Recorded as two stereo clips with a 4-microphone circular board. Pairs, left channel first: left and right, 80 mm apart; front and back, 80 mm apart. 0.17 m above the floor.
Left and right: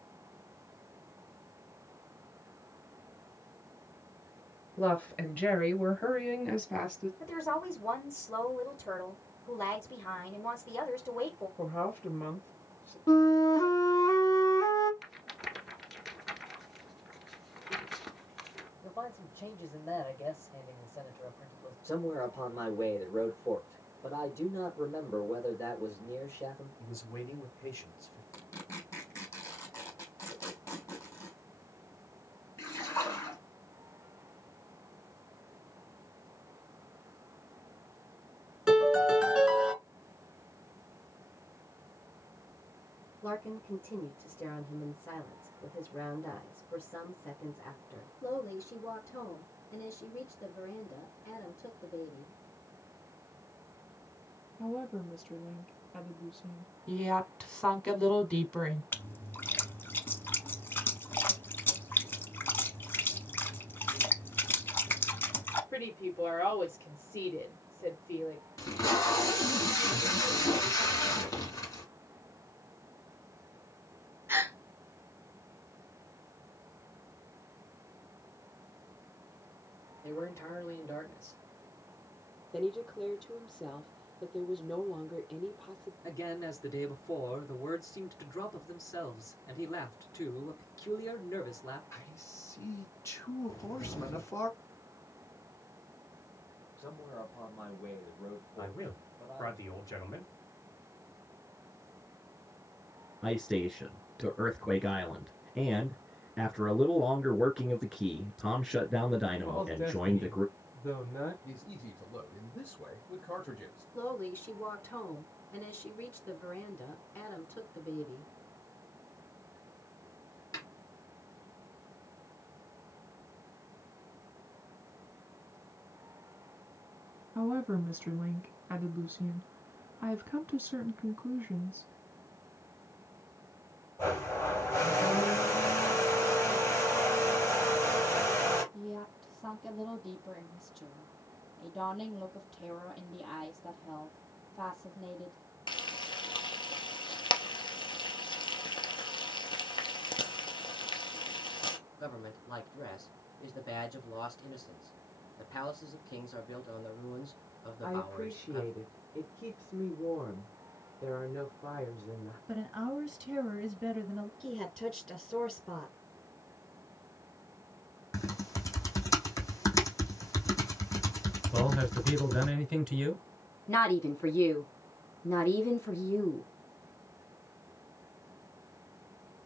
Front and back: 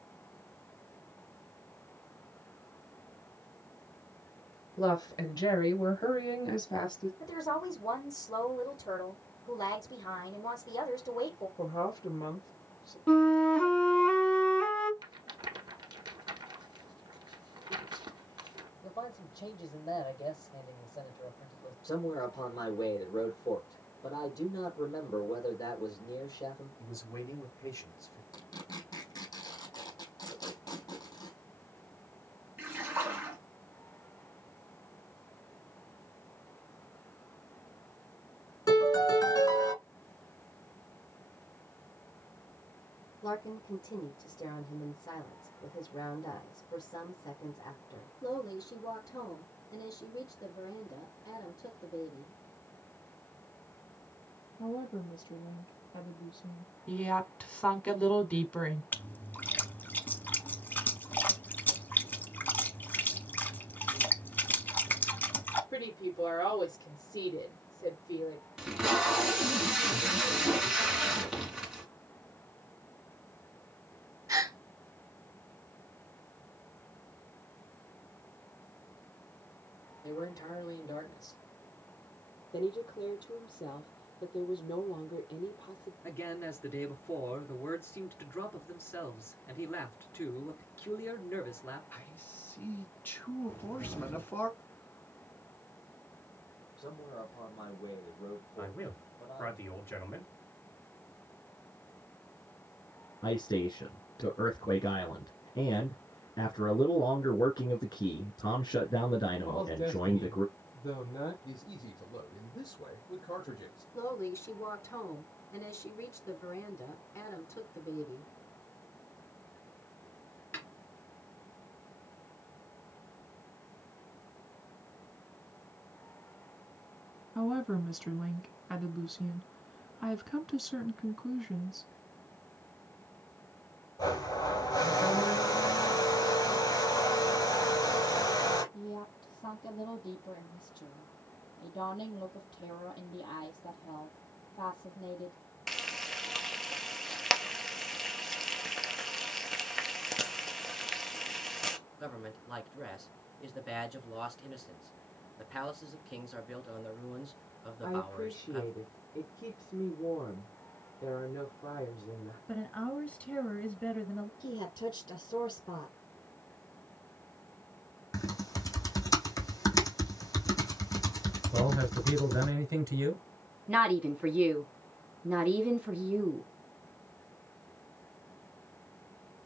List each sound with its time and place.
4.8 s a woman speaking: 25° left, 2 m; by 7.1 s 10° left, 3 m
7.2 s a woman speaking: 35° left, 4.5 m
11.6 s a woman speaking: 25° left, 3.5 m
13.1 s a flute: 75° left, 0.7 m
15.0 s a rattle: straight behind, 1.1 m
18.8 s a man speaking: 30° left, 4.5 m
21.8 s a man speaking: 35° left, 4 m
26.8 s a man speaking: 45° left, 4 m
28.3 s tearing paper: 35° left, 4.5 m
32.6 s a splash: 130° left, 2 m
38.7 s a piano: 5° right, 1.8 m
43.2 s a woman speaking: 30° left, 3 m
48.2 s a woman speaking: 40° left, 4.5 m
54.6 s a woman speaking: 5° left, 4 m
56.9 s a woman speaking: 40° left, 1.6 m
58.9 s a splash: 50° left, 0.7 m
65.7 s a woman speaking: 35° left, 3.5 m
68.6 s tape being pulled: 105° left, 1.9 m
74.3 s a gasp: 150° right, 0.7 m
80.0 s a man speaking: 35° left, 4 m
82.5 s a woman speaking: 5° left, 4 m
86.0 s a man speaking: 55° left, 2.5 m
91.9 s a man speaking: 55° left, 2.5 m
93.5 s a cupboard door: 55° left, 2 m
96.8 s a man speaking: 30° left, 4 m
98.6 s a man speaking: 55° left, 3 m
103.2 s a man speaking: straight ahead, 2 m
109.5 s a man speaking: 40° left, 4 m
111.4 s a man speaking: 30° left, 3 m
113.9 s a woman speaking: 35° left, 2 m
120.5 s a snare drum: 55° left, 2.5 m
127.3 s a woman speaking: 100° right, 1.3 m
134.0 s a blender: 35° left, 4.5 m
138.7 s a woman speaking: 5° left, 4 m
145.7 s frying: 85° left, 0.8 m
152.0 s a man speaking: 90° left, 2 m
157.8 s a woman speaking: 35° left, 1.9 m
162.5 s a woman speaking: 35° right, 1.1 m
164.4 s a woman speaking: 10° left, 4.5 m
168.1 s typing on a keyboard: 45° left, 1.2 m
171.5 s a man speaking: 165° right, 1.9 m
173.7 s a woman speaking: 120° left, 1.7 m